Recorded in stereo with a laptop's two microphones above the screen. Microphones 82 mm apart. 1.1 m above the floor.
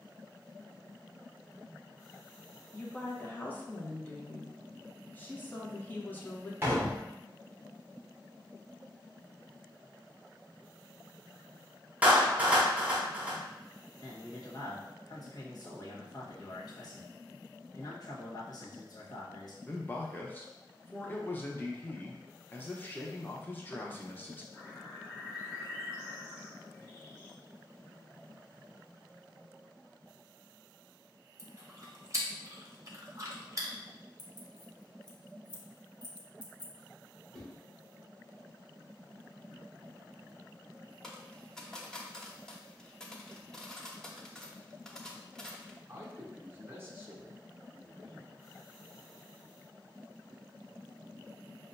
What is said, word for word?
You buy the house woman, do you? She saw that he was your liquor. Then read it aloud, concentrating solely on the thought that you are expressing. Do not trouble about the sentence or thought that is. Then Bacchus, for it was indeed he, as if shaking off his drowsiness.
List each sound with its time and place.
2.7 s a woman speaking: 25° left (ahead or behind), 0.7 m
6.6 s a door slam: 30° right (ahead or behind), 0.8 m
12.0 s a clap: 20° right (ahead or behind), 0.8 m
14.0 s a man speaking: 55° left (ahead or behind), 1.3 m
19.6 s a man speaking: 25° left (ahead or behind), 0.8 m
24.5 s a bird: 35° left (ahead or behind), 1.5 m
31.4 s chewing: 40° right (ahead or behind), 0.7 m
34.2 s keys jangling: 55° left (ahead or behind), 0.9 m
37.3 s a whoosh: 5° left (ahead or behind), 1.1 m
41.0 s a dropped coin: 5° left (ahead or behind), 0.8 m
45.9 s a man speaking: 30° right (ahead or behind), 0.8 m